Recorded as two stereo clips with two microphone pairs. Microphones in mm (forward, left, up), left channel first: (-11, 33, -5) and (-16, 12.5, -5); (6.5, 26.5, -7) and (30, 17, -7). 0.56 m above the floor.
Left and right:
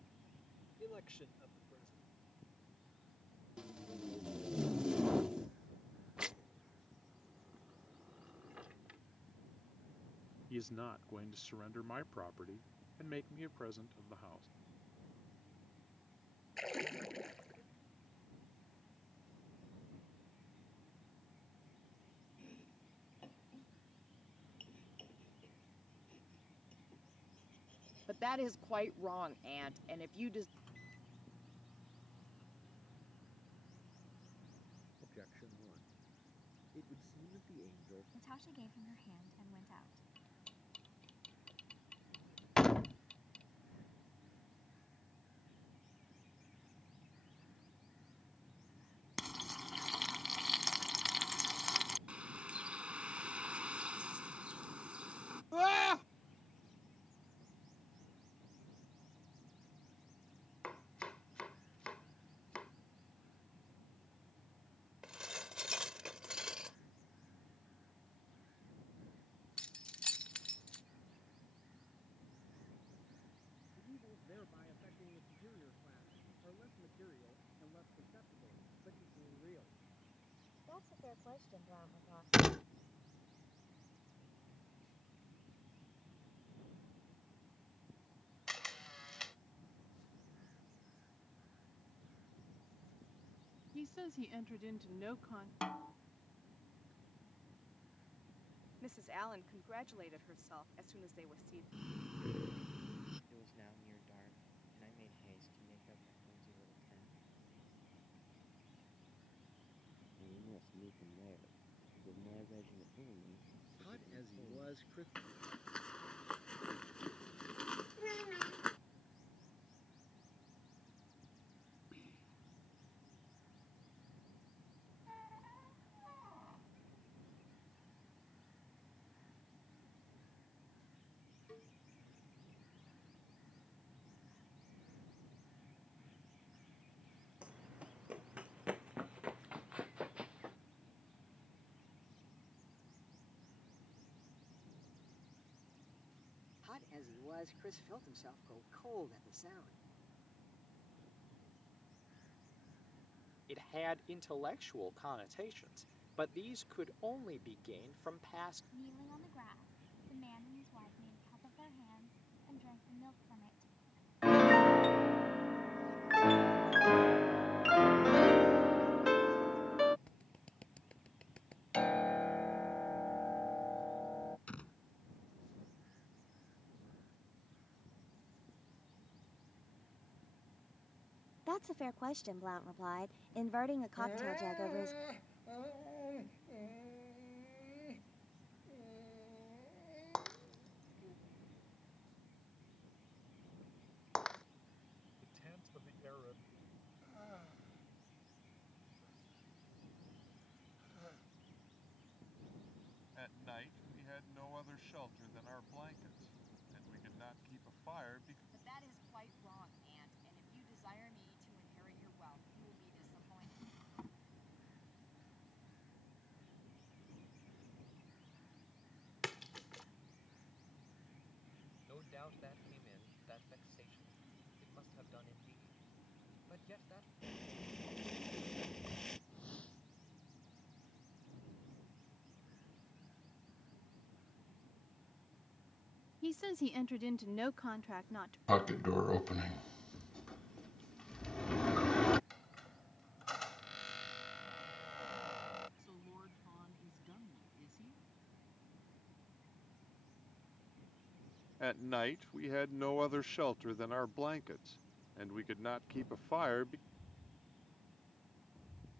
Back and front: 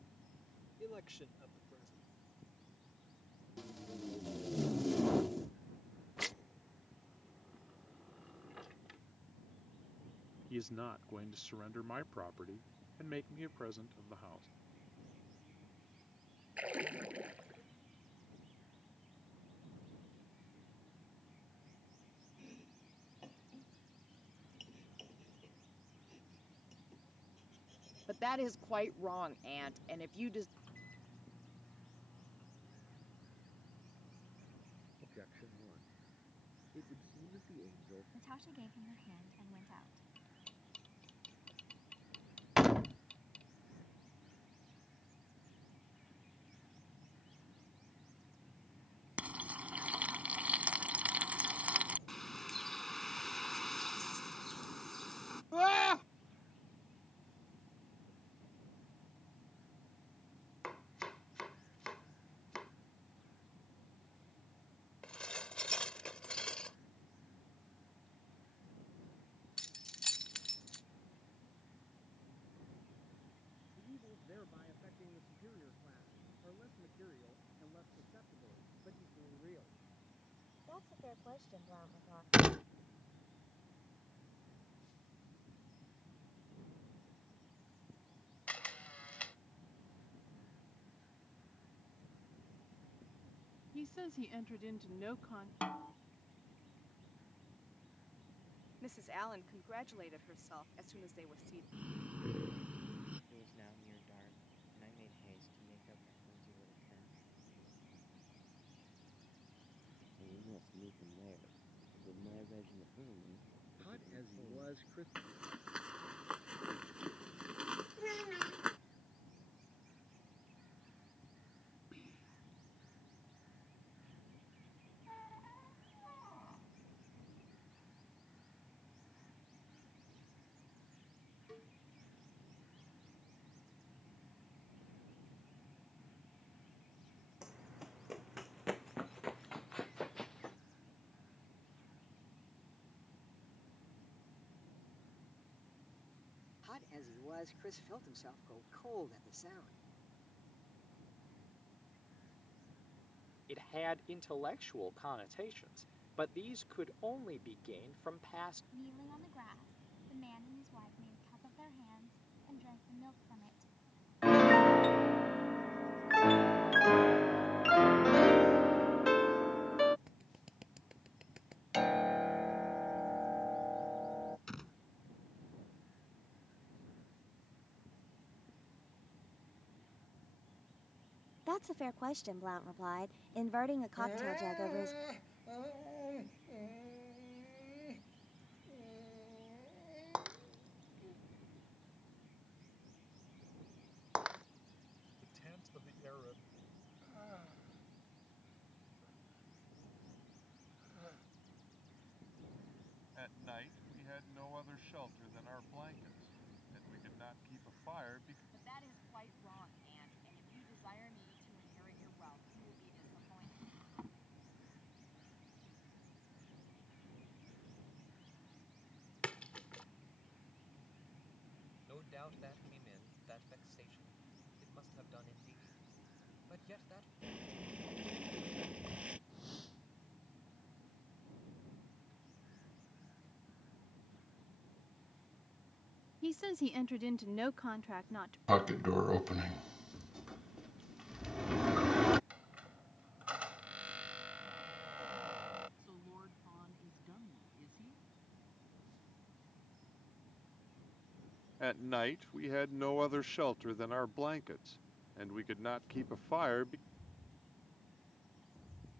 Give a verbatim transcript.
Election of the president. He is not going to surrender my property and make me a present of the house. But that is quite wrong, Aunt, and if you just... Objection one. It would seem that the angel... Natasha gave him her hand and went out. Thereby affecting the superior class are less material and less perceptible, but equally real. That's a fair question, Blount McLaughlin. He says he entered into no con... Missus Allen congratulated herself as soon as they were seated. It was now near dark, and I made haste to make up my flimsy little tent. And we must meet him there, because my original opinion... Hot as he was, Christopher... Hot as he was, Chris felt himself go cold at the sound. It had intellectual connotations, but these could only be gained from past... Kneeling on the grass, the man and his wife made a cup of their hands and drank the milk from it. That's a fair question, Blount replied, inverting a cocktail jug over his... The tent of the Arab. At night, we had no other shelter than our blankets, and we could not keep a fire because... But that is quite wrong, Aunt, and if you desire me to inherit your wealth, you will be disappointed. No doubt that came in, that vexation. It must have done indeed. But yet that... He says he entered into no contract not to... Pocket door opening. So Lord Fawn is done now, is he? At night, we had no other shelter than our blankets, and we could not keep a fire because...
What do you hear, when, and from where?
0.8 s a man speaking: 55° left
3.6 s tape being pulled: 110° right
6.2 s a clunk: 100° right
10.5 s a man speaking: 25° left
16.6 s a splash: 5° left
22.4 s chopping: 55° left
28.1 s a woman speaking: 100° right
30.6 s a microwave: 140° left
35.0 s a man speaking: 5° right
38.1 s a woman speaking: 20° left
40.1 s cutlery clinking: 115° left
42.6 s a door slam: 45° left
49.2 s frying: 20° right
52.1 s a bird: 125° right
55.5 s a scream: 170° left
60.6 s chopping: 95° left
65.0 s dishes clattering: 160° right
69.6 s keys jangling: 95° left
73.8 s a man speaking: 55° left
80.7 s a woman speaking: 80° left
82.3 s a door slam: 45° right
88.5 s a camera shutter: 145° left
93.7 s a woman speaking: 165° right
95.6 s a snare drum: 125° left
98.8 s a woman speaking: 110° right
101.7 s breathing: 40° right
103.3 s a man speaking: 120° left
110.2 s a man speaking: 40° left
113.8 s a man speaking: 5° right
115.2 s a zipper: 30° left
118.0 s a child speaking: 65° left
121.9 s whispering: 90° left
125.1 s a squeak: 165° right
131.5 s a cowbell: 70° left
137.4 s running footsteps: 85° right; by 140.6 s 135° right
146.6 s a man speaking: 125° right
153.5 s a man speaking: 170° left
158.7 s a woman speaking: 50° left
164.2 s a piano: 160° right
170.1 s a clap: 45° left
171.7 s a piano: 55° left
174.5 s a door slam: 85° left
181.5 s a woman speaking: 60° left
184.0 s crying: 85° left
190.2 s breaking glass: 20° left
195.2 s a man speaking: 115° right
197.0 s a cough: 25° right
203.2 s a man speaking: 20° right
208.5 s a woman speaking: 175° left
213.4 s a drawer: 5° right
219.2 s a splash: 155° left
221.9 s a man speaking: 75° left
227.2 s breathing: 10° left
229.3 s a whoosh: 55° left
236.2 s a woman speaking: 30° left
238.5 s a sliding door: 40° left
242.3 s a squeak: 5° left
245.8 s a woman speaking: 45° right
251.6 s a man speaking: 90° left
256.9 s footsteps: 95° right; by 259.0 s 35° right